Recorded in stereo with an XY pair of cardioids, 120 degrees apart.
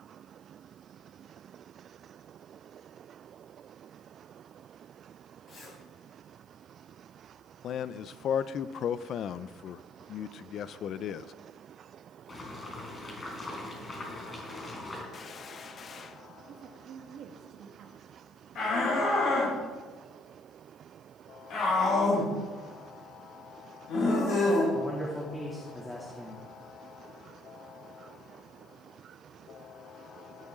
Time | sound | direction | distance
5.5 | a zipper | 50° left | 7 m
7.6 | a man speaking | 55° left | 0.6 m
12.3 | boiling | 25° left | 4 m
15.1 | a gunshot | 40° left | 0.9 m
16.5 | a woman speaking | 60° right | 1.5 m
18.6 | a shout | 60° left | 6.5 m
24.7 | a man speaking | 10° left | 3 m